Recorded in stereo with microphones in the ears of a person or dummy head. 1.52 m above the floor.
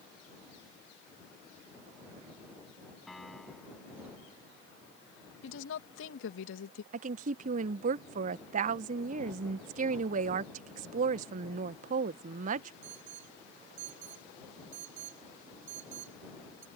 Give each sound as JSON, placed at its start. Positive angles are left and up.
{"t": 3.1, "sound": "a piano", "side_deg": 0}
{"t": 5.4, "sound": "a woman speaking", "side_deg": 80}
{"t": 6.9, "sound": "a woman speaking", "side_deg": -45}
{"t": 12.8, "sound": "an alarm", "side_deg": -45}